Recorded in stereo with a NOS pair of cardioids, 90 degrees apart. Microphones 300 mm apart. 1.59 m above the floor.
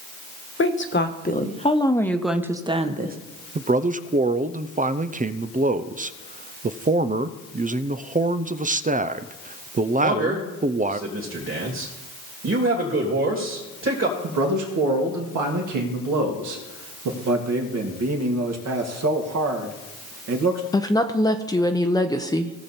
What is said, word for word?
Great Scott, Billy, how long are you going to stand this? The brothers quarreled, and finally came the blows. The former using the horns of a stag, the latter the wild. Said Mister Dance, "You have a good horse. Take up." The brothers quarreled, and finally came the blows. But they've been beaming those paths so hard. It looks... I've not left you any legacy.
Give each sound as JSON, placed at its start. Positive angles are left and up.
{"t": 0.6, "sound": "a woman speaking", "azimuth_deg": 40, "distance_m": 1.6}
{"t": 3.5, "sound": "a man speaking", "azimuth_deg": -25, "distance_m": 0.6}
{"t": 10.0, "sound": "a man speaking", "azimuth_deg": -40, "distance_m": 3.0}
{"t": 14.2, "sound": "a man speaking", "azimuth_deg": -65, "distance_m": 2.0}
{"t": 17.2, "sound": "a man speaking", "azimuth_deg": -55, "distance_m": 2.0}
{"t": 20.7, "sound": "a woman speaking", "azimuth_deg": 10, "distance_m": 0.8}